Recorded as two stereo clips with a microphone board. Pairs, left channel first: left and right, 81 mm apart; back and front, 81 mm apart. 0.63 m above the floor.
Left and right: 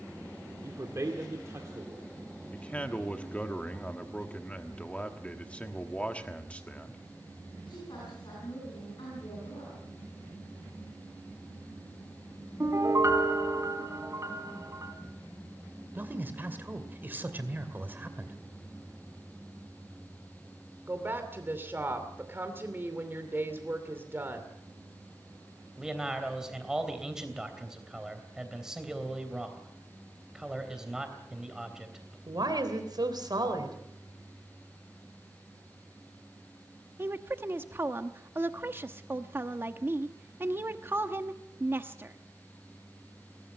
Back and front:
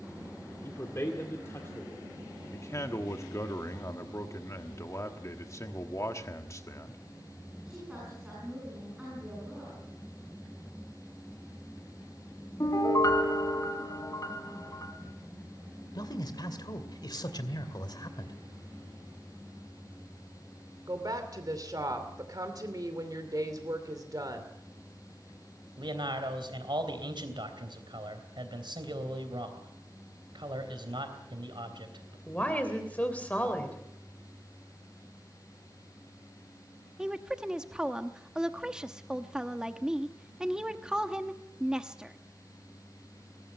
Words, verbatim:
He forbade them to touch the wood. The candle was guttering on a broken and dilapidated single wash-hand stand. Nothing is past hope if such a miracle has happened. Go back to the shop, but come to me when your day's work is done. Leonardo's and all the ancient doctrines of color had been singularly wrong. Color is not in the object. Why is it so solid? He would put in his poem, a loquacious old fellow like me, and he would call him Nestor.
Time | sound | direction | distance
0.6 | a man speaking | 130° right | 2 m
2.5 | a man speaking | 155° left | 1.4 m
7.7 | a woman speaking | 80° left | 7.5 m
12.6 | a piano | 140° right | 1.9 m
15.9 | a man speaking | 155° right | 2 m
20.9 | a woman speaking | 30° right | 2.5 m
25.8 | a man speaking | 10° right | 3 m
32.3 | a woman speaking | 110° right | 3 m
37.0 | a woman speaking | 75° right | 1.0 m